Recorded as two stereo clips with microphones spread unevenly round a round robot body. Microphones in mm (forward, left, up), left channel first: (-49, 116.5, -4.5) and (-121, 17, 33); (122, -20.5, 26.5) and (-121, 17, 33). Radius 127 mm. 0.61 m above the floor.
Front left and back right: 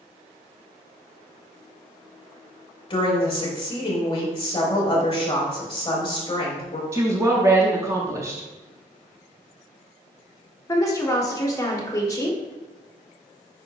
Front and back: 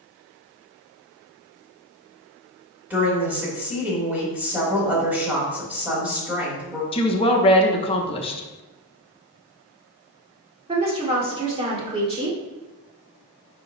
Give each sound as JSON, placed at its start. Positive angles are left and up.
{"t": 2.9, "sound": "a woman speaking", "azimuth_deg": 90, "distance_m": 3.0}
{"t": 6.9, "sound": "a woman speaking", "azimuth_deg": -50, "distance_m": 0.8}
{"t": 10.7, "sound": "a woman speaking", "azimuth_deg": 105, "distance_m": 2.0}